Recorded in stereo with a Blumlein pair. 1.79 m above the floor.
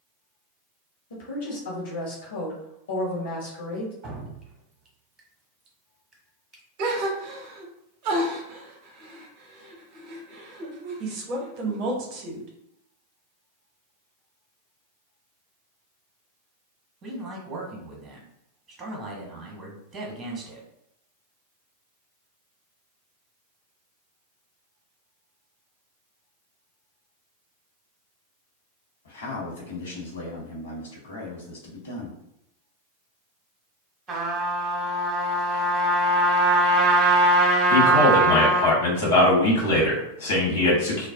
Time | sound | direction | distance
1.1 | a woman speaking | 70° left | 0.8 m
4.0 | dripping | 30° right | 0.8 m
6.8 | a gasp | 45° right | 0.6 m
11.0 | a woman speaking | 40° right | 0.7 m
17.0 | a man speaking | 25° right | 0.8 m
29.1 | a man speaking | 65° left | 0.9 m
34.1 | a trumpet | 20° right | 0.7 m
37.7 | a man speaking | 65° left | 0.9 m